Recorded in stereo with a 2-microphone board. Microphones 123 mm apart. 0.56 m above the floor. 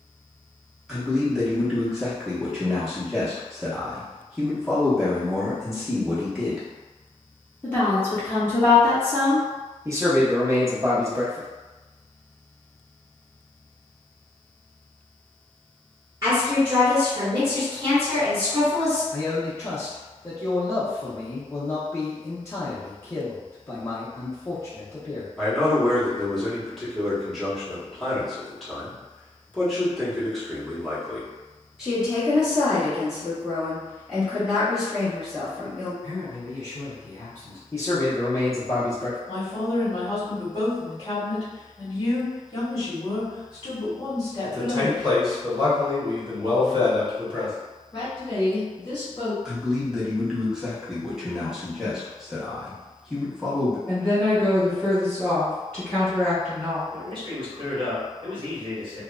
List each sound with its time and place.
0.9 s a man speaking: 5° right (ahead or behind), 0.7 m
7.6 s a woman speaking: 15° left (ahead or behind), 0.7 m
9.8 s a man speaking: 25° right (ahead or behind), 0.6 m
16.2 s a woman speaking: 25° right (ahead or behind), 1.1 m
19.1 s a man speaking: 20° left (ahead or behind), 0.6 m
25.4 s a man speaking: centre (ahead or behind), 1.0 m
31.8 s a woman speaking: 5° right (ahead or behind), 1.1 m
36.0 s a man speaking: 25° left (ahead or behind), 1.3 m
37.7 s a man speaking: 25° left (ahead or behind), 0.6 m
39.3 s a woman speaking: 30° left (ahead or behind), 1.3 m
44.4 s a man speaking: 40° right (ahead or behind), 1.7 m
47.9 s a woman speaking: 40° left (ahead or behind), 1.7 m
49.5 s a man speaking: 5° right (ahead or behind), 0.9 m
53.9 s a woman speaking: 10° left (ahead or behind), 0.9 m
56.9 s a man speaking: 40° right (ahead or behind), 1.3 m